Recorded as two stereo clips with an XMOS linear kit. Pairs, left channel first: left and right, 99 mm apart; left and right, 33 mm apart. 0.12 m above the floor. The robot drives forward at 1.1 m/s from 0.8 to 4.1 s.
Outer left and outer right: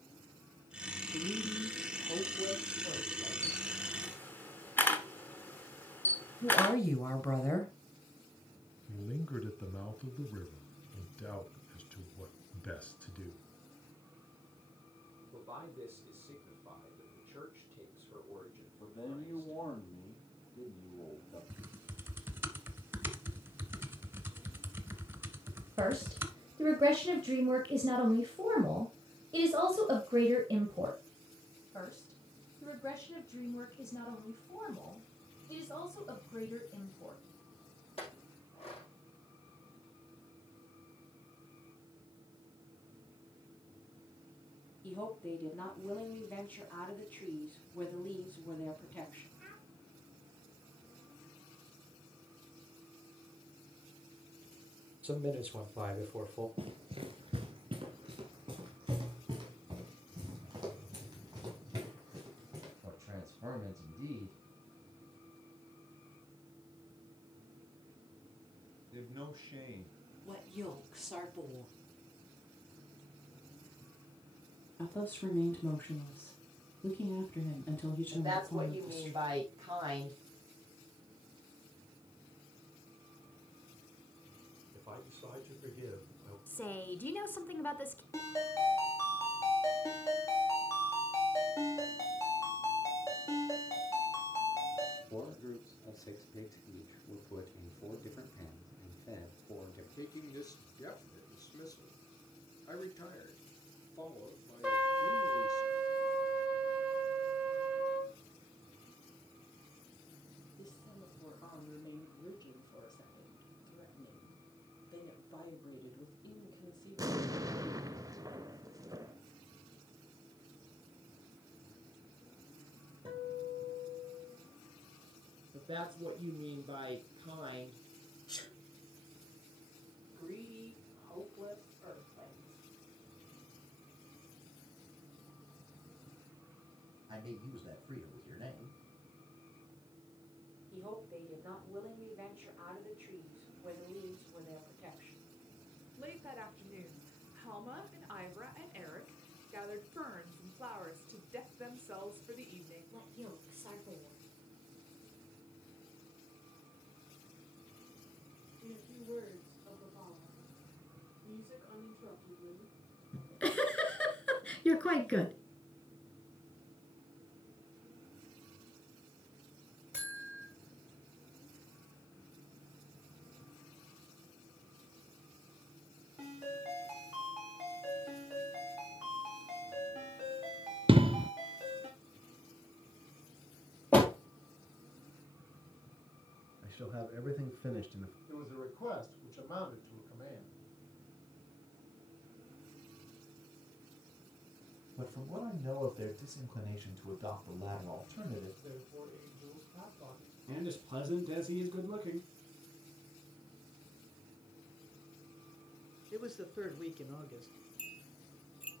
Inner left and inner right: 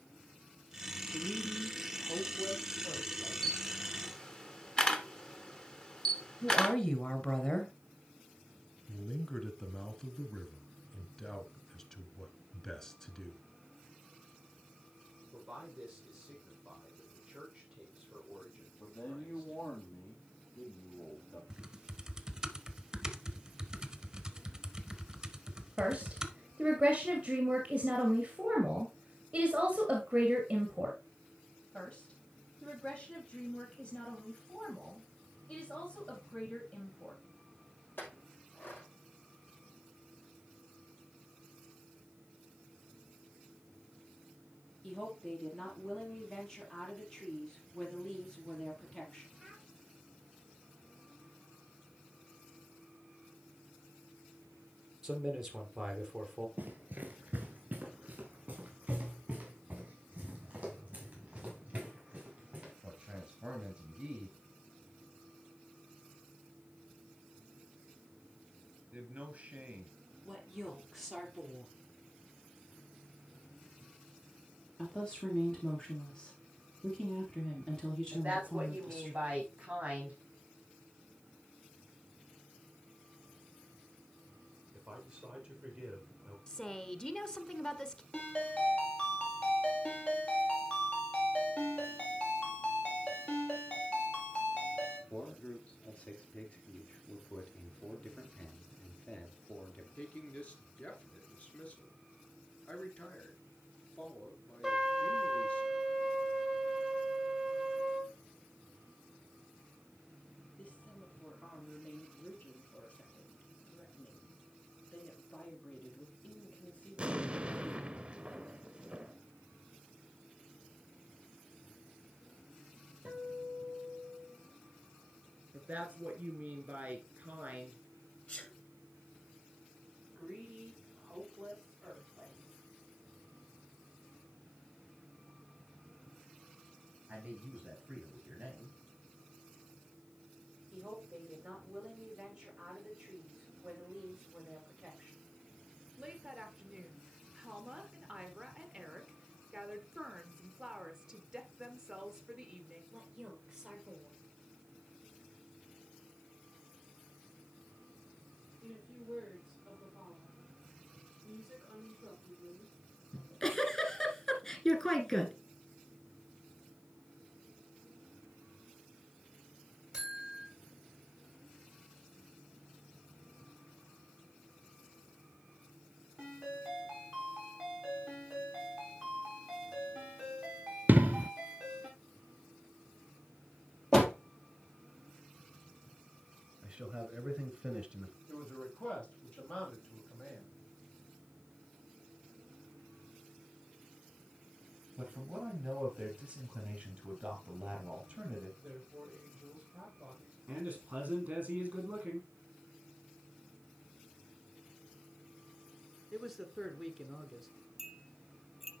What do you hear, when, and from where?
1.1 s a woman speaking: 40° left (ahead or behind), 3.5 m; by 3.7 s 65° left (ahead or behind), 2.5 m
3.4 s a camera shutter: 15° left (ahead or behind), 1.3 m; by 6.8 s 20° left (ahead or behind), 1.1 m
6.4 s a woman speaking: 30° left (ahead or behind), 1.6 m
8.9 s a man speaking: 15° left (ahead or behind), 1.2 m
15.3 s a man speaking: 20° right (ahead or behind), 5 m
18.8 s a man speaking: 55° left (ahead or behind), 3.5 m
21.5 s typing on a keyboard: 20° right (ahead or behind), 1.0 m
25.8 s a woman speaking: 30° right (ahead or behind), 1.7 m
31.7 s a woman speaking: 30° left (ahead or behind), 4 m
38.0 s a clink: 70° left (ahead or behind), 3.5 m
44.8 s a woman speaking: 15° left (ahead or behind), 3.5 m
49.4 s a child speaking: centre (ahead or behind), 2.5 m
55.0 s a man speaking: 10° right (ahead or behind), 2.5 m
56.6 s running footsteps: 60° right (ahead or behind), 2.5 m; by 62.7 s 35° right (ahead or behind), 6.5 m
62.8 s a man speaking: 30° right (ahead or behind), 1.9 m
68.9 s a man speaking: 35° right (ahead or behind), 2.5 m
70.2 s a woman speaking: centre (ahead or behind), 3.5 m
74.8 s a woman speaking: 20° left (ahead or behind), 2.5 m
78.1 s a woman speaking: 35° right (ahead or behind), 5.5 m
84.7 s a man speaking: 20° right (ahead or behind), 3.5 m
86.5 s a woman speaking: 20° left (ahead or behind), 1.1 m
88.1 s a ringtone: 30° left (ahead or behind), 2 m
95.1 s a man speaking: 35° left (ahead or behind), 2 m
100.0 s a man speaking: 40° left (ahead or behind), 2 m
104.6 s a trumpet: 10° right (ahead or behind), 1.6 m
110.6 s a woman speaking: 45° left (ahead or behind), 3 m
117.0 s an explosion: 35° right (ahead or behind), 0.5 m
123.0 s a guitar: 50° right (ahead or behind), 6 m
125.5 s a woman speaking: 45° right (ahead or behind), 2.5 m
128.3 s a sneeze: 40° left (ahead or behind), 2 m
130.2 s a woman speaking: 5° right (ahead or behind), 5.5 m
137.1 s a man speaking: 45° right (ahead or behind), 6.5 m
140.7 s a woman speaking: 15° right (ahead or behind), 7 m
146.0 s a woman speaking: 15° right (ahead or behind), 1.9 m
152.9 s a woman speaking: 20° right (ahead or behind), 3.5 m
158.6 s a woman speaking: 20° right (ahead or behind), 4 m
163.1 s a giggle: 15° left (ahead or behind), 1.8 m
169.9 s a buzzer: 20° right (ahead or behind), 7 m
176.2 s a ringtone: 10° right (ahead or behind), 5 m
180.9 s an explosion: 55° right (ahead or behind), 0.6 m
183.9 s a door slam: 15° left (ahead or behind), 2.5 m
186.6 s a man speaking: 20° right (ahead or behind), 1.2 m
188.3 s a man speaking: 35° left (ahead or behind), 4 m
195.0 s a man speaking: 30° right (ahead or behind), 3.5 m
198.6 s a man speaking: 30° right (ahead or behind), 3.5 m
200.5 s a man speaking: 45° right (ahead or behind), 4 m
206.1 s a man speaking: 5° right (ahead or behind), 1.3 m
207.8 s a bell: 5° right (ahead or behind), 0.9 m